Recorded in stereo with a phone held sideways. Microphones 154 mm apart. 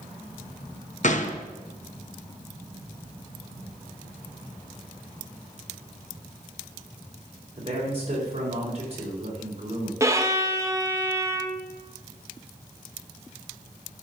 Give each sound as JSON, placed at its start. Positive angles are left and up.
{"t": 1.0, "sound": "a gunshot", "side_deg": 50, "distance_m": 0.9}
{"t": 7.6, "sound": "a man speaking", "side_deg": -40, "distance_m": 4.0}
{"t": 10.0, "sound": "a violin", "side_deg": -20, "distance_m": 0.9}